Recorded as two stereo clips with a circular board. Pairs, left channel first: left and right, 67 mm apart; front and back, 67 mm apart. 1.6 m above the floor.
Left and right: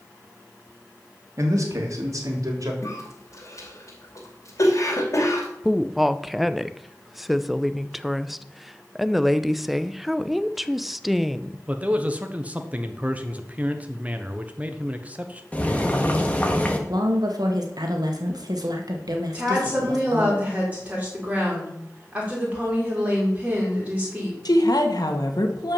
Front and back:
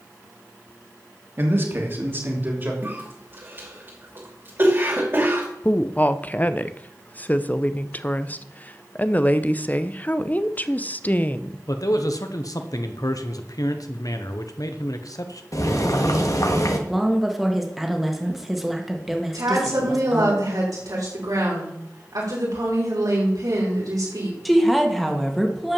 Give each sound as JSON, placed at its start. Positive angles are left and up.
{"t": 1.4, "sound": "a man speaking", "azimuth_deg": -125, "distance_m": 2.5}
{"t": 2.8, "sound": "a cough", "azimuth_deg": 125, "distance_m": 2.5}
{"t": 5.6, "sound": "a woman speaking", "azimuth_deg": -5, "distance_m": 0.5}
{"t": 11.7, "sound": "a man speaking", "azimuth_deg": -20, "distance_m": 1.0}
{"t": 15.5, "sound": "boiling", "azimuth_deg": 25, "distance_m": 1.5}
{"t": 16.9, "sound": "a woman speaking", "azimuth_deg": -90, "distance_m": 2.0}
{"t": 19.3, "sound": "a woman speaking", "azimuth_deg": -160, "distance_m": 5.5}
{"t": 24.4, "sound": "a woman speaking", "azimuth_deg": 90, "distance_m": 1.9}